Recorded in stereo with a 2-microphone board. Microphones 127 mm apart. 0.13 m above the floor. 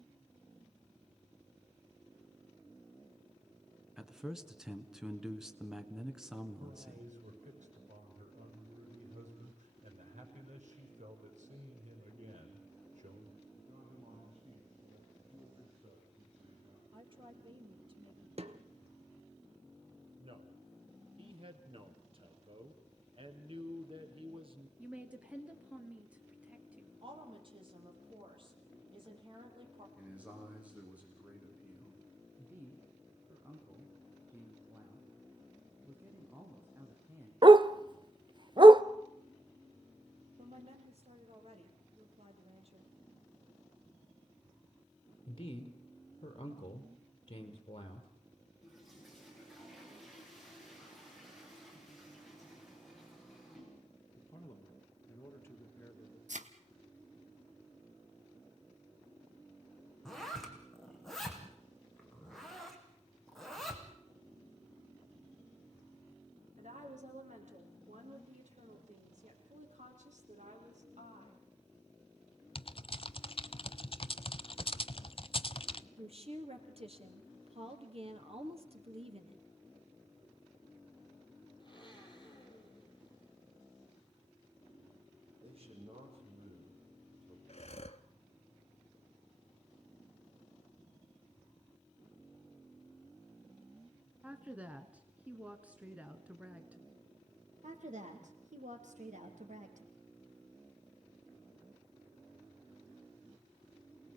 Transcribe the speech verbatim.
At the first attempt to induce the magnetic somnolency, her eyes were fixed upon her unworthy husband, and the happiness she felt at seeing him again shone. I've tried vainly to make him. No, he had known Telko and knew that he was. You may depend upon me to protect you. Automatism, of course, is inherently part. In his eyes, there was a great appeal. Indeed, her uncle, James Blount, was getting almost out of hand. Well, my neck has started already, replied the rancher. Indeed, her uncle, James Blount, Parliament, in order to repair the And I was elemental, one with the eternal things, yet fully conscious that I was I. Through sheer repetition, Paul began almost to believe in it. They should not move. After that, he walked straight out to Bragton. After that, he walked straight out to Bragton.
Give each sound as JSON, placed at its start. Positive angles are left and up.
{"t": 4.0, "sound": "a man speaking", "side_deg": -5, "distance_m": 1.8}
{"t": 6.6, "sound": "a man speaking", "side_deg": -75, "distance_m": 6.0}
{"t": 13.6, "sound": "a man speaking", "side_deg": -25, "distance_m": 9.0}
{"t": 16.9, "sound": "a woman speaking", "side_deg": -45, "distance_m": 4.0}
{"t": 18.4, "sound": "a snare drum", "side_deg": -55, "distance_m": 1.2}
{"t": 20.2, "sound": "a man speaking", "side_deg": -45, "distance_m": 3.0}
{"t": 24.8, "sound": "a woman speaking", "side_deg": -10, "distance_m": 3.0}
{"t": 27.0, "sound": "a woman speaking", "side_deg": -45, "distance_m": 5.0}
{"t": 30.0, "sound": "a man speaking", "side_deg": -10, "distance_m": 8.0}
{"t": 32.4, "sound": "a man speaking", "side_deg": -20, "distance_m": 4.0}
{"t": 37.4, "sound": "a dog barking", "side_deg": -40, "distance_m": 0.7}
{"t": 40.4, "sound": "a woman speaking", "side_deg": -55, "distance_m": 4.5}
{"t": 45.3, "sound": "a man speaking", "side_deg": 40, "distance_m": 3.0}
{"t": 48.6, "sound": "a toilet flushing", "side_deg": 0, "distance_m": 8.0}
{"t": 54.1, "sound": "a man speaking", "side_deg": 20, "distance_m": 2.5}
{"t": 56.3, "sound": "a thud", "side_deg": -80, "distance_m": 1.4}
{"t": 60.0, "sound": "a zipper", "side_deg": 0, "distance_m": 4.0}
{"t": 66.6, "sound": "a woman speaking", "side_deg": -75, "distance_m": 7.0}
{"t": 72.5, "sound": "typing on a keyboard", "side_deg": 45, "distance_m": 0.6}
{"t": 76.0, "sound": "a woman speaking", "side_deg": -55, "distance_m": 3.0}
{"t": 81.6, "sound": "a blender", "side_deg": 40, "distance_m": 9.0}
{"t": 85.4, "sound": "a man speaking", "side_deg": -50, "distance_m": 7.5}
{"t": 87.5, "sound": "breathing", "side_deg": 55, "distance_m": 1.2}
{"t": 94.2, "sound": "a woman speaking", "side_deg": -10, "distance_m": 1.8}
{"t": 97.6, "sound": "a woman speaking", "side_deg": -75, "distance_m": 4.5}